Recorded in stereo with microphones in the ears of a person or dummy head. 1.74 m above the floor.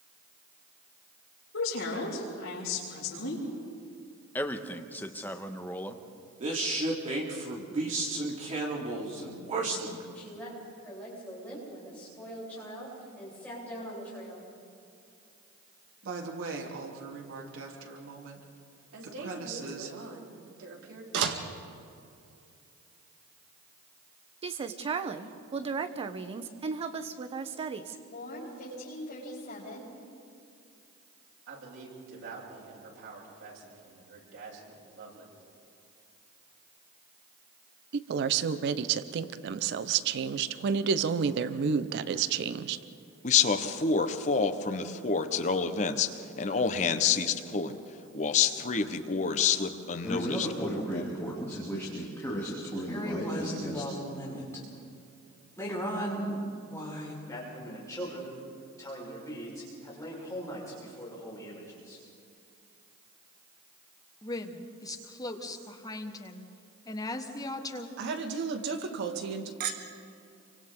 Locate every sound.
1.5 s a woman speaking: 85° left, 6.5 m
4.3 s a man speaking: 10° left (ahead or behind), 1.4 m
6.4 s a man speaking: 45° right (ahead or behind), 3.5 m
10.2 s a woman speaking: 10° left (ahead or behind), 8.5 m
16.0 s a woman speaking: 80° right, 3.5 m
18.9 s a woman speaking: 85° right, 4.5 m
21.1 s a door slam: 75° right (ahead or behind), 1.8 m
24.4 s a woman speaking: 35° right (ahead or behind), 1.1 m
28.1 s a woman speaking: 50° left (ahead or behind), 7.5 m
31.5 s a man speaking: 70° right (ahead or behind), 9.5 m
37.9 s a woman speaking: 65° right (ahead or behind), 1.0 m
43.2 s a man speaking: 40° left (ahead or behind), 1.3 m
50.0 s a man speaking: 10° left (ahead or behind), 3 m
52.9 s a woman speaking: 15° left (ahead or behind), 5 m
57.2 s a man speaking: 20° left (ahead or behind), 5 m
64.2 s a woman speaking: 20° left (ahead or behind), 1.4 m
68.0 s a woman speaking: 70° right (ahead or behind), 2 m
69.6 s a clink: 55° right (ahead or behind), 1.7 m